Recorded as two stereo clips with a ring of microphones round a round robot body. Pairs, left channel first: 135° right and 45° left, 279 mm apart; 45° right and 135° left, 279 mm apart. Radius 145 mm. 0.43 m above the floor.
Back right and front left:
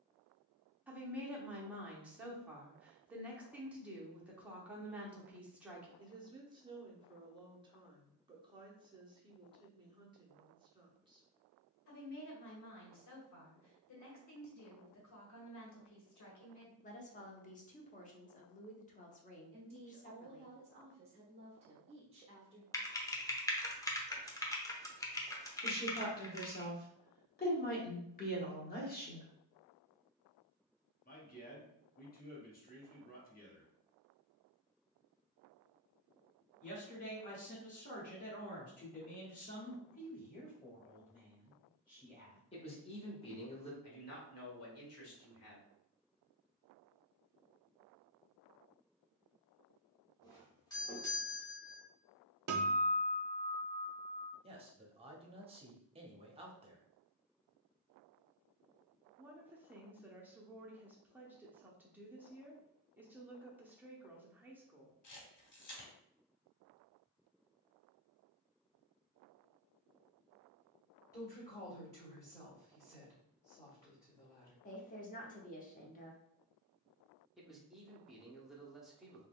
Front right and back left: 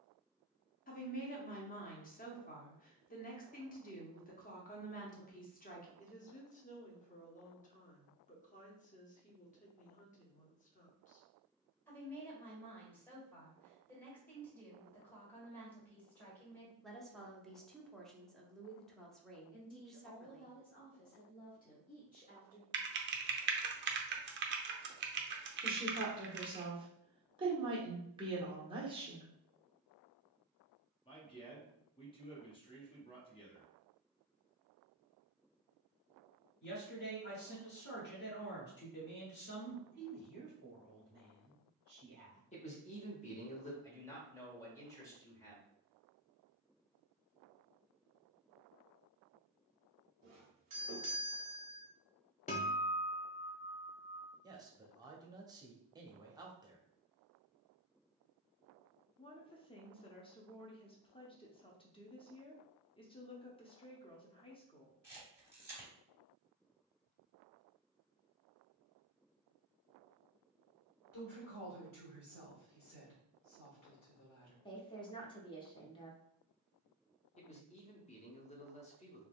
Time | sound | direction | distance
0.9 | a woman speaking | 35° right | 0.9 m
6.0 | a woman speaking | 15° right | 0.8 m
11.9 | a woman speaking | 125° right | 1.6 m
16.8 | a woman speaking | 130° right | 0.7 m
19.5 | a woman speaking | 10° right | 1.0 m
22.7 | typing on a keyboard | 155° left | 0.6 m
25.6 | a woman speaking | 165° right | 1.2 m
31.1 | a man speaking | 105° right | 1.3 m
36.6 | a man speaking | 85° right | 1.2 m
39.9 | a woman speaking | 175° left | 1.8 m
42.5 | a man speaking | 85° right | 1.0 m
43.8 | a man speaking | 120° right | 1.5 m
50.2 | a doorbell | 160° left | 2.0 m
52.5 | a guitar | 20° left | 0.7 m
54.4 | a man speaking | 80° left | 0.8 m
59.2 | a woman speaking | 25° right | 0.7 m
65.0 | a camera shutter | 145° right | 2.0 m
71.1 | a woman speaking | 60° right | 1.6 m
74.7 | a woman speaking | 105° right | 0.9 m
77.4 | a man speaking | 45° right | 0.8 m